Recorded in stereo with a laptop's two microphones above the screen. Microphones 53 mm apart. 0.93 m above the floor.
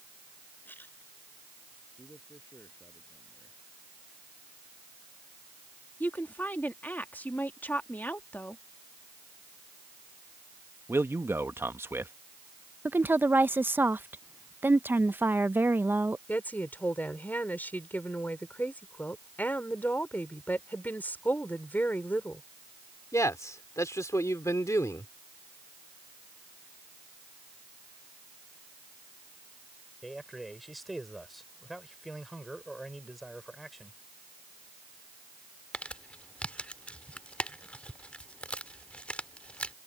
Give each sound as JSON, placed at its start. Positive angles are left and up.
{"t": 0.7, "sound": "a splash", "side_deg": 35}
{"t": 2.0, "sound": "a man speaking", "side_deg": 55}
{"t": 6.0, "sound": "a woman speaking", "side_deg": 35}
{"t": 10.9, "sound": "a man speaking", "side_deg": -50}
{"t": 12.8, "sound": "a woman speaking", "side_deg": -40}
{"t": 16.3, "sound": "a woman speaking", "side_deg": 35}
{"t": 23.1, "sound": "a man speaking", "side_deg": 80}
{"t": 30.0, "sound": "a man speaking", "side_deg": 0}
{"t": 35.7, "sound": "crumpling", "side_deg": 25}